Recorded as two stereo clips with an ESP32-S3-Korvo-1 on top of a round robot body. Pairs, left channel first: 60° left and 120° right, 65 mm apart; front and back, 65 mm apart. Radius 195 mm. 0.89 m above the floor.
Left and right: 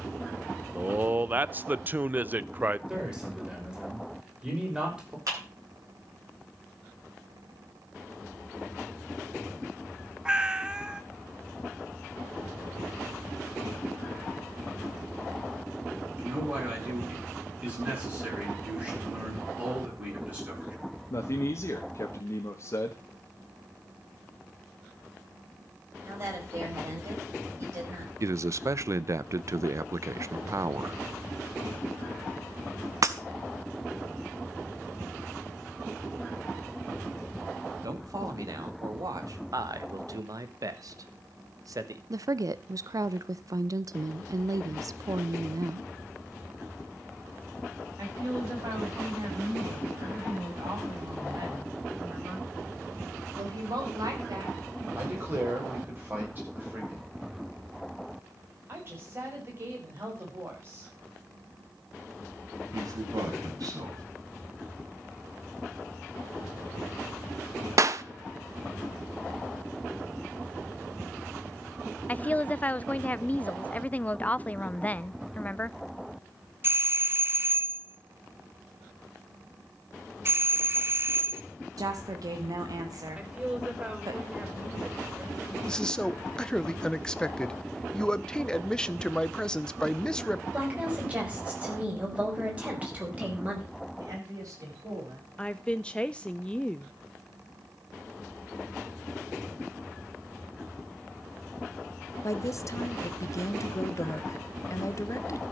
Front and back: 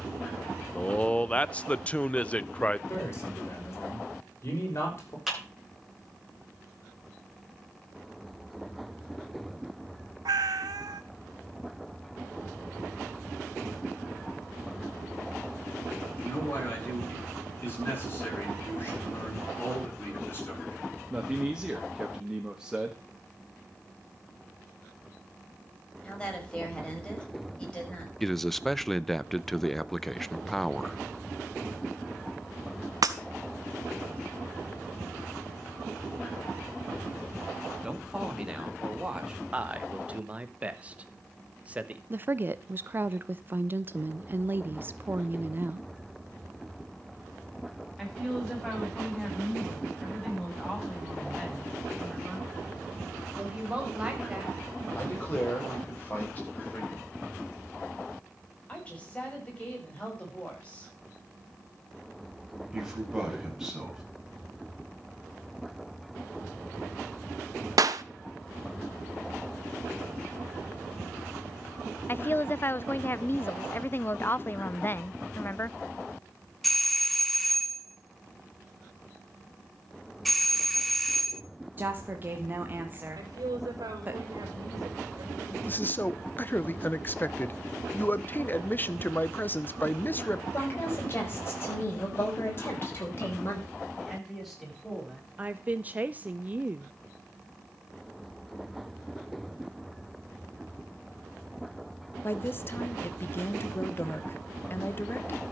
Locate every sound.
0.8 s a man speaking: 65° right, 0.5 m
2.9 s a man speaking: 45° right, 5.5 m
5.3 s a clap: 90° right, 9.5 m
10.2 s a cat meowing: 165° left, 0.6 m
16.2 s a man speaking: 55° right, 9 m
21.1 s a man speaking: 100° left, 1.6 m
26.0 s a woman speaking: 75° right, 6 m
28.2 s a man speaking: 85° right, 0.6 m
33.0 s breaking glass: 155° right, 0.9 m
37.8 s a man speaking: 100° right, 2.5 m
39.5 s a man speaking: 115° right, 1.6 m
42.1 s a woman speaking: 125° right, 0.8 m
48.0 s a woman speaking: 80° right, 7 m
53.4 s a woman speaking: 105° right, 5 m
55.0 s a man speaking: 60° right, 6.5 m
58.7 s a woman speaking: 70° right, 5.5 m
62.7 s a man speaking: 95° right, 5.5 m
67.8 s a clap: 155° right, 0.9 m
72.1 s a woman speaking: 15° left, 0.6 m
76.6 s a doorbell: 85° right, 0.8 m
81.8 s a woman speaking: 120° right, 1.8 m
83.2 s a woman speaking: 170° left, 4 m
85.7 s a man speaking: 5° right, 1.0 m
90.5 s a woman speaking: 50° right, 5 m
94.0 s a man speaking: 90° right, 9 m
95.4 s a woman speaking: 125° left, 0.8 m
102.2 s a woman speaking: 45° left, 1.3 m